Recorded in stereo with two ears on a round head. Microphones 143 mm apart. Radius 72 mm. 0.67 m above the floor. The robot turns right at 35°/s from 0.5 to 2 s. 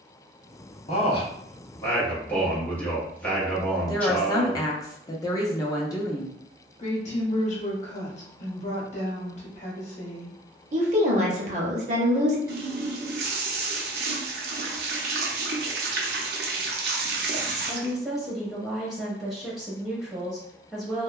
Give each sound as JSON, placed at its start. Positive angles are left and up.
{"t": 0.9, "sound": "a man speaking", "azimuth_deg": 130, "distance_m": 1.0}
{"t": 3.8, "sound": "a woman speaking", "side_deg": 20, "distance_m": 0.6}
{"t": 6.8, "sound": "a woman speaking", "side_deg": 45, "distance_m": 1.0}
{"t": 10.7, "sound": "a woman speaking", "side_deg": -45, "distance_m": 0.7}
{"t": 12.5, "sound": "a running tap", "side_deg": -70, "distance_m": 0.6}
{"t": 17.7, "sound": "a woman speaking", "side_deg": 0, "distance_m": 0.7}